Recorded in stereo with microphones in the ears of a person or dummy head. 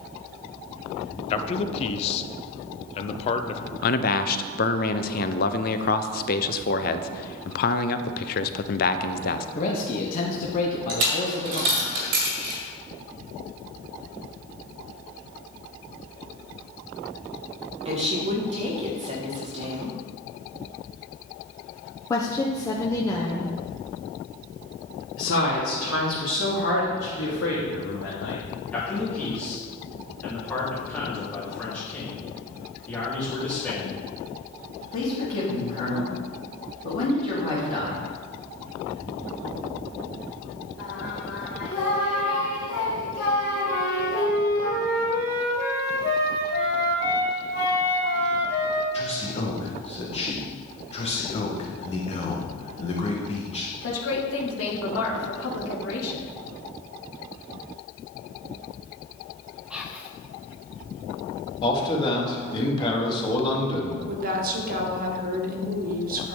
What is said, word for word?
After the peace and the pardon of... Unabashed, Burr ran his hand lovingly across the spacious foreheads, and piling up the pictures, put them back in his desk. Kerensky attempts to break it by the force of the law. And she wouldn't take it, said Missus Dale. Question seventy-nine. Besides, times were so hard that she'd be afraid of her room at night. After the peace and the pardon of Condé by the French king, the armies were disbanded. Please forgive me, Colonel, but when did your wife die? Trust the oak, said she. Trust the oak, and the elm, and the great beech. Such great things made remark for public admiration. After that, in Paris or London, with that Sir Galahad heard in the news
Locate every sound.
1.3 s a man speaking: 40° left (ahead or behind), 0.6 m
3.8 s a man speaking: 55° left (ahead or behind), 0.5 m
9.6 s a man speaking: 50° left (ahead or behind), 1.1 m
10.9 s a dropped coin: 55° right (ahead or behind), 2 m
17.9 s a woman speaking: 35° right (ahead or behind), 1.6 m
22.1 s a woman speaking: 20° left (ahead or behind), 0.8 m
25.2 s a woman speaking: 70° left (ahead or behind), 3 m
26.9 s a man speaking: 80° left, 2.0 m
28.7 s a man speaking: 5° left (ahead or behind), 3.5 m
34.9 s a man speaking: 40° left (ahead or behind), 3.5 m
40.8 s singing: 80° left, 3 m
43.7 s a flute: 65° left (ahead or behind), 3.5 m
48.9 s a man speaking: 30° left (ahead or behind), 1.1 m
53.8 s a woman speaking: 80° left, 1.8 m
59.7 s whispering: 5° right (ahead or behind), 1.2 m
61.6 s a man speaking: 35° left (ahead or behind), 1.9 m
64.1 s a woman speaking: 45° right (ahead or behind), 1.4 m